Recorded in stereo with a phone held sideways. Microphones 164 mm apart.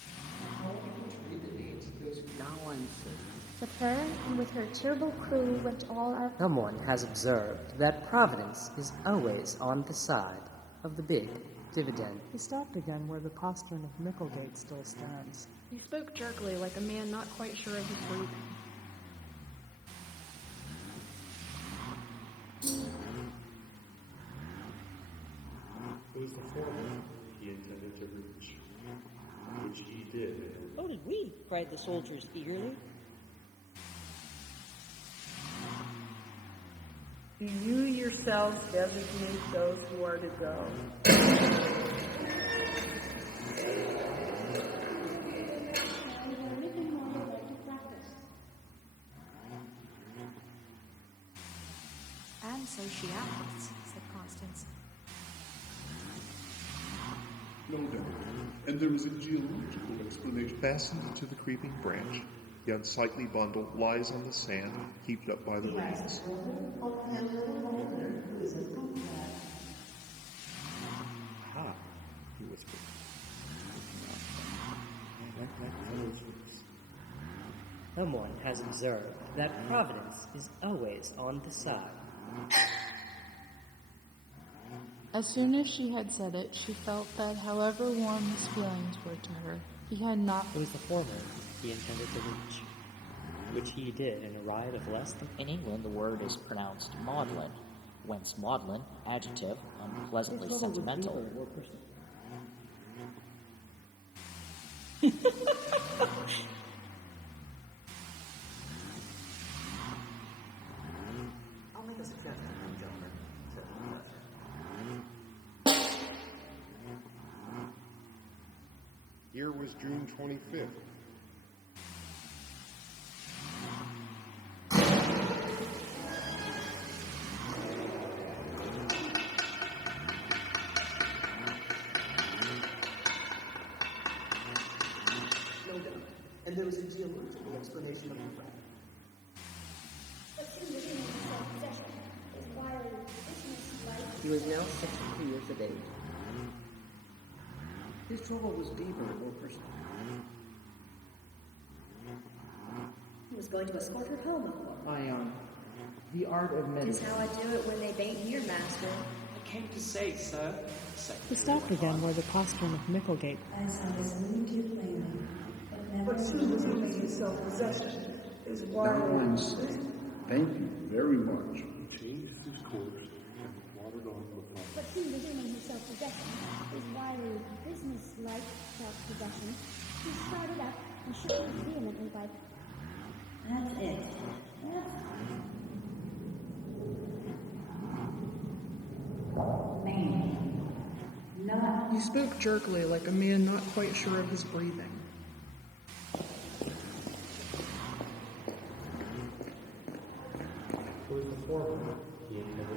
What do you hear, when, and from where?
0.6 s a man speaking: 70° left (ahead or behind), 7 m
2.3 s a man speaking: 15° right (ahead or behind), 1.3 m
3.6 s a woman speaking: 20° right (ahead or behind), 1.0 m
6.4 s a man speaking: 20° right (ahead or behind), 0.6 m
12.3 s a woman speaking: 20° right (ahead or behind), 0.6 m
15.7 s a woman speaking: 10° right (ahead or behind), 1.1 m
22.6 s a clunk: 30° right (ahead or behind), 1.1 m
26.1 s a man speaking: 55° left (ahead or behind), 3 m
30.8 s a woman speaking: 40° left (ahead or behind), 0.6 m
37.4 s a woman speaking: 15° right (ahead or behind), 1.4 m
41.0 s a door slam: 80° right, 4 m
46.0 s a woman speaking: 45° left (ahead or behind), 2 m
52.4 s a woman speaking: centre (ahead or behind), 1.3 m
57.7 s a man speaking: 70° left (ahead or behind), 2.5 m
60.6 s a man speaking: 65° left (ahead or behind), 0.9 m
65.6 s a woman speaking: 20° left (ahead or behind), 9 m
71.4 s a man speaking: 55° right (ahead or behind), 1.2 m
78.0 s a man speaking: 50° right (ahead or behind), 1.0 m
82.5 s a gasp: 45° left (ahead or behind), 1.5 m
85.1 s a woman speaking: 25° right (ahead or behind), 0.6 m
90.5 s a man speaking: 45° left (ahead or behind), 0.7 m
95.4 s a man speaking: 35° left (ahead or behind), 0.7 m
100.3 s a man speaking: 45° left (ahead or behind), 1.1 m
105.0 s a giggle: 40° right (ahead or behind), 1.0 m
111.7 s a man speaking: 20° left (ahead or behind), 4 m
115.7 s a snare drum: 30° right (ahead or behind), 2 m
119.3 s a man speaking: 60° right (ahead or behind), 0.8 m
124.7 s a door slam: 20° left (ahead or behind), 8 m
128.9 s ticking: 25° left (ahead or behind), 3 m
135.7 s a man speaking: 25° right (ahead or behind), 3 m
140.4 s a woman speaking: 45° left (ahead or behind), 4 m
144.2 s a man speaking: 90° right, 1.2 m
148.1 s a man speaking: 75° left (ahead or behind), 1.6 m
153.3 s a woman speaking: 70° left (ahead or behind), 3 m
154.8 s a man speaking: 65° left (ahead or behind), 1.2 m
156.8 s a woman speaking: 75° left (ahead or behind), 2.0 m
159.3 s a man speaking: 5° right (ahead or behind), 3 m
161.3 s a woman speaking: 50° left (ahead or behind), 0.6 m
163.5 s a woman speaking: 60° left (ahead or behind), 7.5 m
166.1 s a woman speaking: 20° right (ahead or behind), 5.5 m
168.8 s a man speaking: 70° left (ahead or behind), 2 m
171.8 s a man speaking: 15° left (ahead or behind), 3 m
174.8 s a woman speaking: 40° right (ahead or behind), 1.3 m
181.3 s a cowbell: 35° right (ahead or behind), 0.6 m
183.4 s a woman speaking: 55° left (ahead or behind), 3 m
185.1 s breathing: 80° right, 9 m
189.7 s a woman speaking: 80° right, 4 m
191.9 s a woman speaking: 80° left, 1.0 m
196.1 s footsteps: 45° left (ahead or behind), 1.6 m; by 201.0 s 75° left (ahead or behind), 4 m
201.1 s a man speaking: 40° right (ahead or behind), 3.5 m